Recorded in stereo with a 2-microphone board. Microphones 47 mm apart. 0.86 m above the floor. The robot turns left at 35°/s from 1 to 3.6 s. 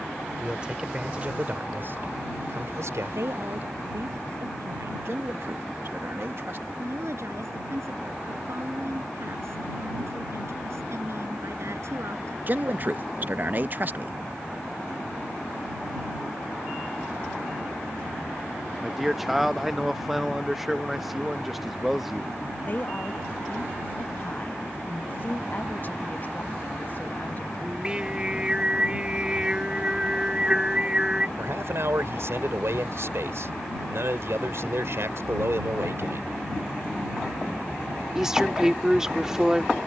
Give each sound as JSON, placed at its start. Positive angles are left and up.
{"t": 0.4, "sound": "a man speaking", "azimuth_deg": -20}
{"t": 3.1, "sound": "a woman speaking", "side_deg": -65}
{"t": 5.0, "sound": "a man speaking", "side_deg": -60}
{"t": 6.8, "sound": "a woman speaking", "side_deg": -70}
{"t": 12.5, "sound": "a man speaking", "side_deg": -40}
{"t": 18.8, "sound": "a man speaking", "side_deg": -5}
{"t": 22.6, "sound": "a woman speaking", "side_deg": 40}
{"t": 27.6, "sound": "singing", "side_deg": -20}
{"t": 31.4, "sound": "a man speaking", "side_deg": -65}
{"t": 38.1, "sound": "a woman speaking", "side_deg": -10}